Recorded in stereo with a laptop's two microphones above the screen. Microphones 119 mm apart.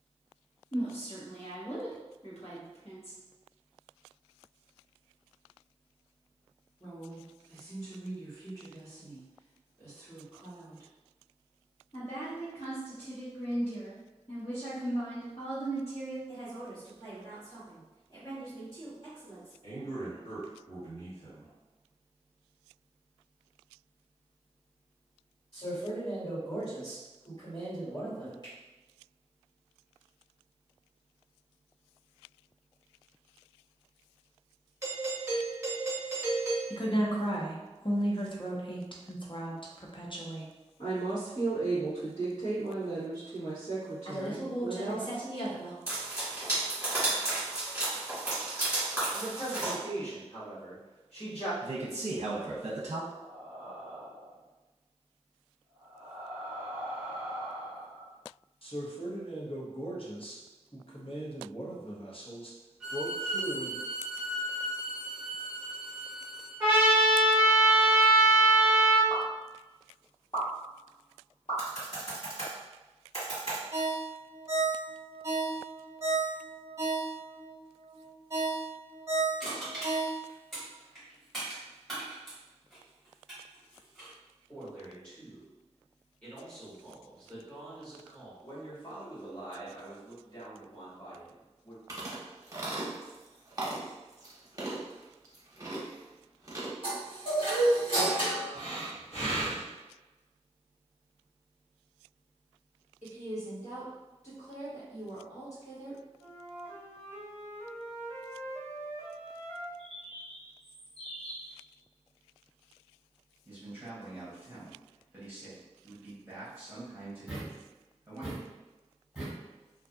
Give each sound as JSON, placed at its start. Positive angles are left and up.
{"t": 0.7, "sound": "a woman speaking", "side_deg": 60, "distance_m": 1.1}
{"t": 6.8, "sound": "a woman speaking", "side_deg": 25, "distance_m": 1.3}
{"t": 11.9, "sound": "a woman speaking", "side_deg": 55, "distance_m": 0.8}
{"t": 16.3, "sound": "a woman speaking", "side_deg": 45, "distance_m": 1.9}
{"t": 19.6, "sound": "a man speaking", "side_deg": 65, "distance_m": 1.7}
{"t": 25.5, "sound": "a man speaking", "side_deg": 50, "distance_m": 2.0}
{"t": 28.4, "sound": "a finger snap", "side_deg": 35, "distance_m": 1.1}
{"t": 34.8, "sound": "a doorbell", "side_deg": -25, "distance_m": 0.7}
{"t": 36.7, "sound": "a woman speaking", "side_deg": 45, "distance_m": 0.5}
{"t": 40.8, "sound": "a woman speaking", "side_deg": 65, "distance_m": 1.3}
{"t": 44.0, "sound": "a woman speaking", "side_deg": 45, "distance_m": 0.7}
{"t": 45.9, "sound": "frying", "side_deg": -15, "distance_m": 1.5}
{"t": 49.1, "sound": "a man speaking", "side_deg": 60, "distance_m": 1.4}
{"t": 51.6, "sound": "a man speaking", "side_deg": -60, "distance_m": 0.6}
{"t": 53.1, "sound": "breathing", "side_deg": -10, "distance_m": 0.8}
{"t": 58.6, "sound": "a man speaking", "side_deg": 50, "distance_m": 0.6}
{"t": 62.8, "sound": "a violin", "side_deg": -5, "distance_m": 0.8}
{"t": 66.6, "sound": "a trumpet", "side_deg": -20, "distance_m": 1.1}
{"t": 69.1, "sound": "a pop", "side_deg": 45, "distance_m": 1.0}
{"t": 71.6, "sound": "typing on a keyboard", "side_deg": 60, "distance_m": 1.8}
{"t": 73.7, "sound": "a ringtone", "side_deg": -25, "distance_m": 0.9}
{"t": 79.4, "sound": "crushing", "side_deg": 0, "distance_m": 1.3}
{"t": 84.5, "sound": "a man speaking", "side_deg": 10, "distance_m": 1.4}
{"t": 88.4, "sound": "a man speaking", "side_deg": 40, "distance_m": 1.3}
{"t": 91.9, "sound": "chewing", "side_deg": -30, "distance_m": 0.8}
{"t": 96.8, "sound": "a chime", "side_deg": 50, "distance_m": 1.9}
{"t": 98.5, "sound": "breathing", "side_deg": 65, "distance_m": 1.0}
{"t": 103.0, "sound": "a woman speaking", "side_deg": 70, "distance_m": 1.5}
{"t": 106.2, "sound": "a flute", "side_deg": 50, "distance_m": 1.9}
{"t": 109.8, "sound": "a bird", "side_deg": 65, "distance_m": 1.1}
{"t": 113.5, "sound": "a man speaking", "side_deg": -15, "distance_m": 0.9}
{"t": 117.3, "sound": "a thud", "side_deg": -10, "distance_m": 1.2}